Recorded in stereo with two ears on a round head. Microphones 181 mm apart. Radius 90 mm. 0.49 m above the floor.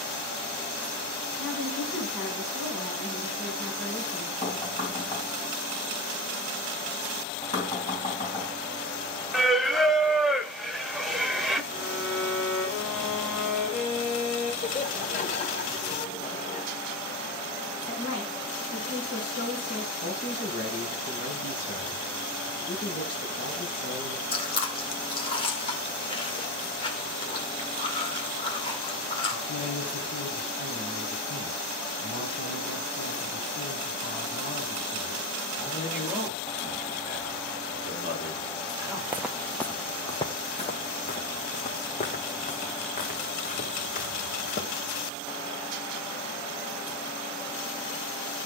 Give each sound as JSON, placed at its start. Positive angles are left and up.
{"t": 1.4, "sound": "a woman speaking", "side_deg": 5, "distance_m": 3.0}
{"t": 4.4, "sound": "knocking", "side_deg": 25, "distance_m": 3.5}
{"t": 9.3, "sound": "singing", "side_deg": 0, "distance_m": 0.6}
{"t": 11.7, "sound": "a violin", "side_deg": 35, "distance_m": 6.0}
{"t": 14.6, "sound": "laughter", "side_deg": 35, "distance_m": 1.4}
{"t": 17.9, "sound": "a woman speaking", "side_deg": 35, "distance_m": 3.5}
{"t": 20.0, "sound": "a man speaking", "side_deg": 45, "distance_m": 8.5}
{"t": 24.3, "sound": "chewing", "side_deg": 25, "distance_m": 1.5}
{"t": 29.3, "sound": "a man speaking", "side_deg": 35, "distance_m": 3.0}
{"t": 35.6, "sound": "a man speaking", "side_deg": 35, "distance_m": 8.0}
{"t": 39.1, "sound": "footsteps", "side_deg": -15, "distance_m": 0.6}